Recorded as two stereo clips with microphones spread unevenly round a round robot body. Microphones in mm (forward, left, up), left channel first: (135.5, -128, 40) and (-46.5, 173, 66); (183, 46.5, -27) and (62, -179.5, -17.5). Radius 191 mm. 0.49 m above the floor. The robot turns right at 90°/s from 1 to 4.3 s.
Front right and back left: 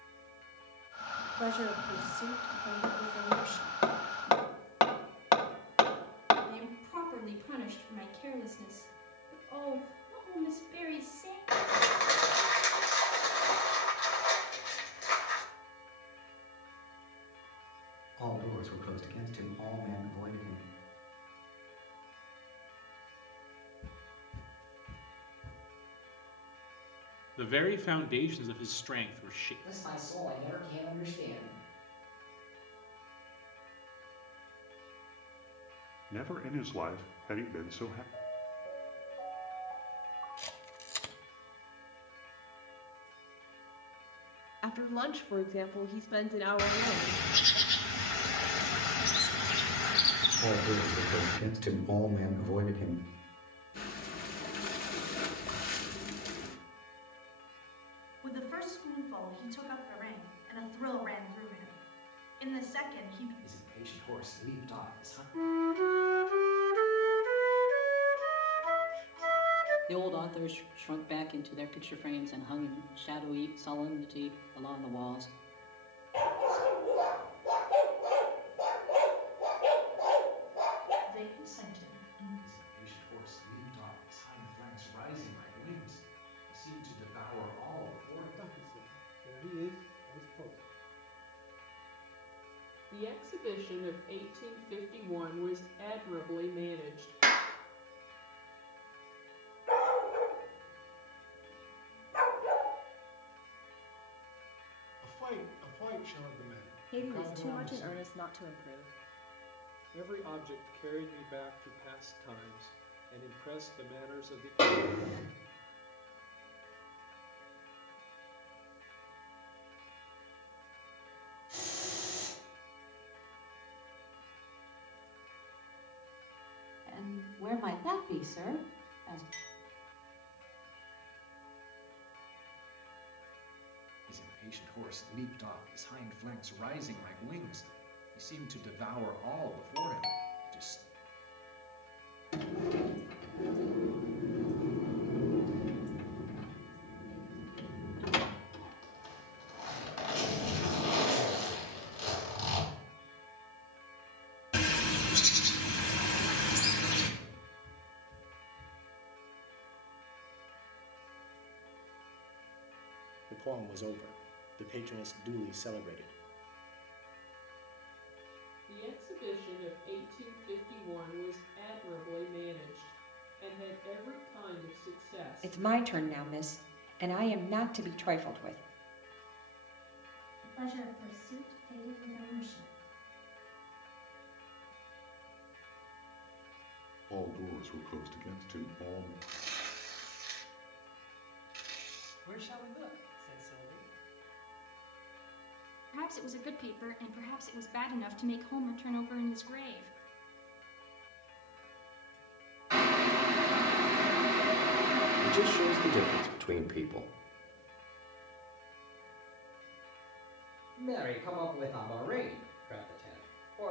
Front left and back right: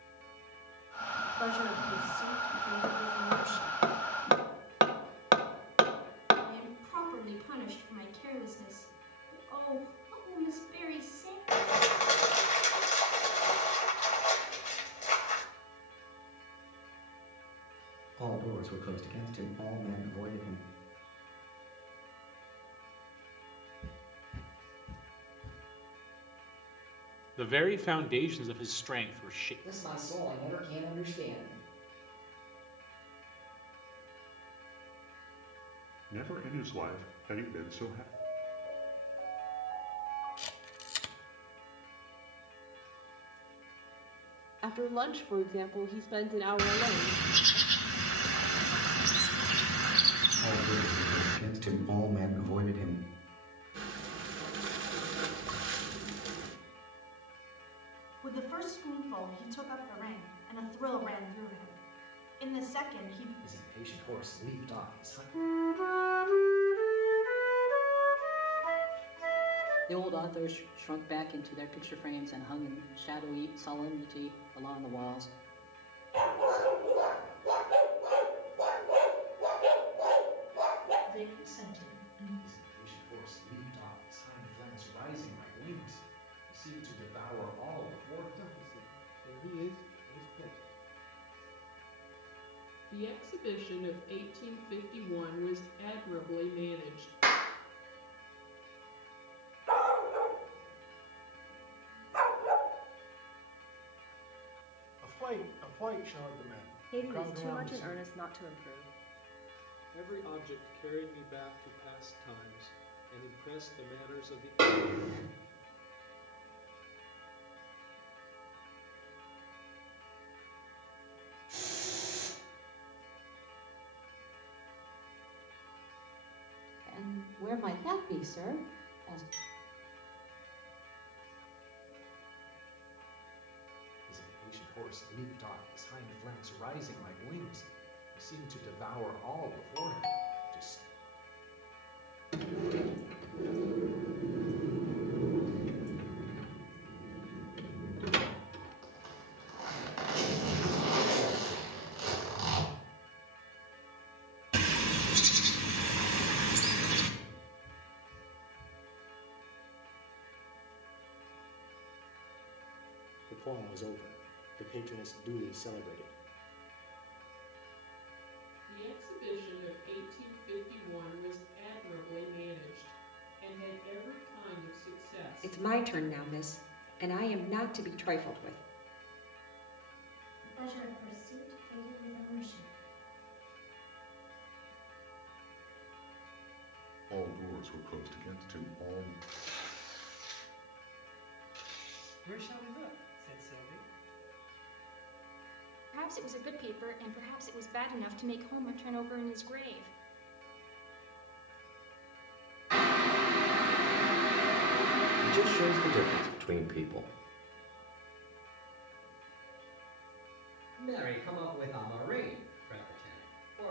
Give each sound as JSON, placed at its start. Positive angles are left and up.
{"t": 1.2, "sound": "a woman speaking", "azimuth_deg": 115, "distance_m": 1.4}
{"t": 2.8, "sound": "hammering", "azimuth_deg": 150, "distance_m": 1.4}
{"t": 6.5, "sound": "a woman speaking", "azimuth_deg": -155, "distance_m": 4.0}
{"t": 11.5, "sound": "crushing", "azimuth_deg": 0, "distance_m": 1.4}
{"t": 18.2, "sound": "a man speaking", "azimuth_deg": -50, "distance_m": 6.5}
{"t": 23.8, "sound": "footsteps", "azimuth_deg": -90, "distance_m": 0.6}
{"t": 27.4, "sound": "a man speaking", "azimuth_deg": -30, "distance_m": 1.0}
{"t": 29.6, "sound": "a man speaking", "azimuth_deg": -55, "distance_m": 5.5}
{"t": 36.1, "sound": "a man speaking", "azimuth_deg": -135, "distance_m": 0.7}
{"t": 38.1, "sound": "an alarm", "azimuth_deg": -145, "distance_m": 5.5}
{"t": 40.4, "sound": "a camera shutter", "azimuth_deg": 25, "distance_m": 0.8}
{"t": 44.6, "sound": "a woman speaking", "azimuth_deg": -55, "distance_m": 1.0}
{"t": 46.6, "sound": "a bird", "azimuth_deg": -80, "distance_m": 0.7}
{"t": 50.4, "sound": "a man speaking", "azimuth_deg": -120, "distance_m": 2.5}
{"t": 53.7, "sound": "breathing", "azimuth_deg": -110, "distance_m": 0.9}
{"t": 58.2, "sound": "a woman speaking", "azimuth_deg": -5, "distance_m": 4.0}
{"t": 63.4, "sound": "a man speaking", "azimuth_deg": -65, "distance_m": 1.6}
{"t": 65.3, "sound": "a flute", "azimuth_deg": 160, "distance_m": 0.8}
{"t": 69.9, "sound": "a man speaking", "azimuth_deg": 0, "distance_m": 1.3}
{"t": 76.1, "sound": "a dog barking", "azimuth_deg": -100, "distance_m": 4.0}
{"t": 81.1, "sound": "a woman speaking", "azimuth_deg": -80, "distance_m": 3.5}
{"t": 82.4, "sound": "a man speaking", "azimuth_deg": -60, "distance_m": 5.0}
{"t": 88.4, "sound": "a man speaking", "azimuth_deg": 40, "distance_m": 2.5}
{"t": 92.9, "sound": "a woman speaking", "azimuth_deg": 40, "distance_m": 2.5}
{"t": 97.2, "sound": "a clap", "azimuth_deg": -175, "distance_m": 0.6}
{"t": 99.7, "sound": "a dog barking", "azimuth_deg": -130, "distance_m": 1.5}
{"t": 105.0, "sound": "a man speaking", "azimuth_deg": -35, "distance_m": 3.0}
{"t": 106.9, "sound": "a woman speaking", "azimuth_deg": -15, "distance_m": 0.8}
{"t": 109.9, "sound": "a man speaking", "azimuth_deg": 40, "distance_m": 0.9}
{"t": 114.6, "sound": "a snare drum", "azimuth_deg": -130, "distance_m": 2.0}
{"t": 121.5, "sound": "a hiss", "azimuth_deg": -135, "distance_m": 6.0}
{"t": 126.9, "sound": "a woman speaking", "azimuth_deg": -155, "distance_m": 1.5}
{"t": 129.3, "sound": "a clink", "azimuth_deg": -125, "distance_m": 4.5}
{"t": 134.1, "sound": "a man speaking", "azimuth_deg": 105, "distance_m": 0.9}
{"t": 139.8, "sound": "a doorbell", "azimuth_deg": 20, "distance_m": 1.1}
{"t": 142.3, "sound": "a sliding door", "azimuth_deg": -75, "distance_m": 1.9}
{"t": 148.8, "sound": "a zipper", "azimuth_deg": -110, "distance_m": 4.5}
{"t": 154.5, "sound": "a bird", "azimuth_deg": -105, "distance_m": 1.4}
{"t": 157.2, "sound": "footsteps", "azimuth_deg": -135, "distance_m": 5.5}
{"t": 163.3, "sound": "a man speaking", "azimuth_deg": 65, "distance_m": 0.8}
{"t": 168.7, "sound": "a woman speaking", "azimuth_deg": -155, "distance_m": 6.0}
{"t": 175.4, "sound": "a woman speaking", "azimuth_deg": 55, "distance_m": 0.9}
{"t": 180.4, "sound": "a woman speaking", "azimuth_deg": -145, "distance_m": 5.0}
{"t": 187.1, "sound": "a man speaking", "azimuth_deg": -120, "distance_m": 1.4}
{"t": 189.2, "sound": "tearing paper", "azimuth_deg": 170, "distance_m": 0.9}
{"t": 192.2, "sound": "a man speaking", "azimuth_deg": -70, "distance_m": 4.0}
{"t": 195.9, "sound": "a woman speaking", "azimuth_deg": -100, "distance_m": 1.4}
{"t": 202.7, "sound": "boiling", "azimuth_deg": -160, "distance_m": 1.9}
{"t": 205.2, "sound": "a man speaking", "azimuth_deg": -160, "distance_m": 1.1}
{"t": 210.8, "sound": "a man speaking", "azimuth_deg": -145, "distance_m": 2.5}